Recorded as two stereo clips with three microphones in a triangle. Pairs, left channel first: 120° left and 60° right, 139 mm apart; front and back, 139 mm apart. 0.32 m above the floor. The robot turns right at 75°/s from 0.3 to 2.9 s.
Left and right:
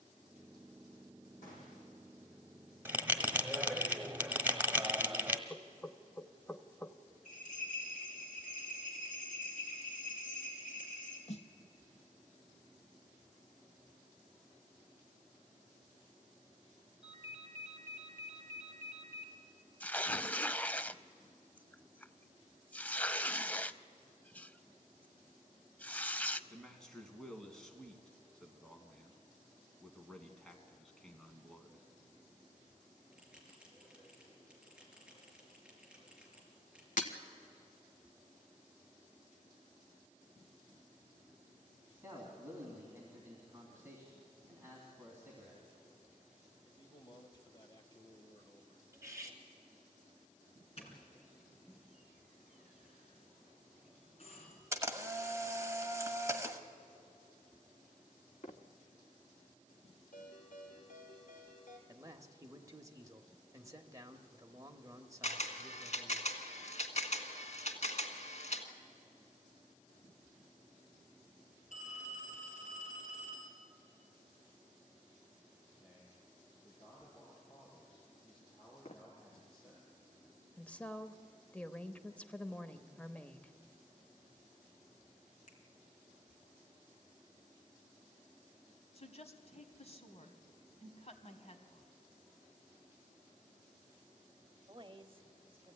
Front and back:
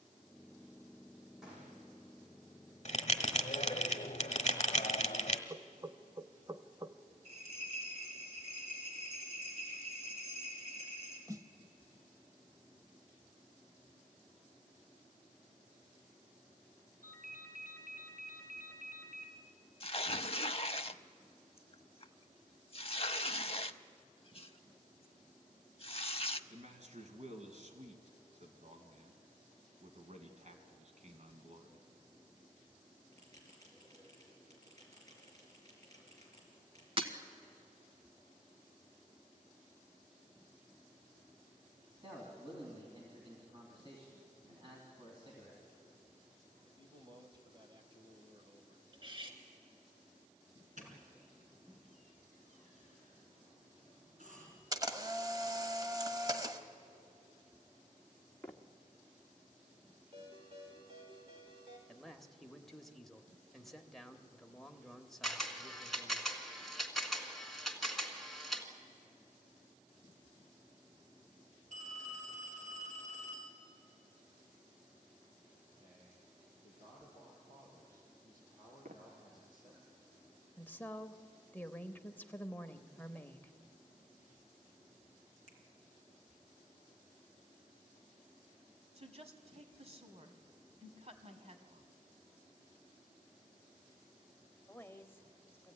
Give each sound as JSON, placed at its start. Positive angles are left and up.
{"t": 1.4, "sound": "a gunshot", "azimuth_deg": 95, "distance_m": 6.0}
{"t": 2.9, "sound": "a bell", "azimuth_deg": 10, "distance_m": 1.1}
{"t": 5.5, "sound": "knocking", "azimuth_deg": -175, "distance_m": 0.7}
{"t": 7.2, "sound": "a bell", "azimuth_deg": 145, "distance_m": 5.5}
{"t": 11.3, "sound": "a snare drum", "azimuth_deg": 125, "distance_m": 0.5}
{"t": 17.0, "sound": "a ringtone", "azimuth_deg": 170, "distance_m": 2.5}
{"t": 19.8, "sound": "tearing paper", "azimuth_deg": 40, "distance_m": 0.5}
{"t": 26.5, "sound": "a man speaking", "azimuth_deg": -155, "distance_m": 2.5}
{"t": 33.1, "sound": "a bell", "azimuth_deg": -145, "distance_m": 4.5}
{"t": 37.0, "sound": "breaking glass", "azimuth_deg": 135, "distance_m": 1.3}
{"t": 41.9, "sound": "a man speaking", "azimuth_deg": -130, "distance_m": 3.0}
{"t": 46.7, "sound": "a man speaking", "azimuth_deg": 155, "distance_m": 1.7}
{"t": 48.9, "sound": "cutlery clinking", "azimuth_deg": -130, "distance_m": 2.0}
{"t": 50.8, "sound": "a doorbell", "azimuth_deg": 160, "distance_m": 4.0}
{"t": 54.7, "sound": "a camera shutter", "azimuth_deg": -125, "distance_m": 1.2}
{"t": 58.4, "sound": "footsteps", "azimuth_deg": 80, "distance_m": 1.8}
{"t": 60.1, "sound": "a ringtone", "azimuth_deg": 135, "distance_m": 4.0}
{"t": 61.9, "sound": "a man speaking", "azimuth_deg": -85, "distance_m": 1.2}
{"t": 65.2, "sound": "a camera shutter", "azimuth_deg": 90, "distance_m": 1.8}
{"t": 71.7, "sound": "a phone ringing", "azimuth_deg": 150, "distance_m": 4.5}
{"t": 75.8, "sound": "a man speaking", "azimuth_deg": 170, "distance_m": 7.0}
{"t": 78.8, "sound": "footsteps", "azimuth_deg": 160, "distance_m": 1.3}
{"t": 80.6, "sound": "a woman speaking", "azimuth_deg": 55, "distance_m": 0.9}
{"t": 85.5, "sound": "a finger snap", "azimuth_deg": 145, "distance_m": 3.5}
{"t": 89.0, "sound": "a woman speaking", "azimuth_deg": 150, "distance_m": 2.5}
{"t": 94.7, "sound": "a woman speaking", "azimuth_deg": -65, "distance_m": 1.0}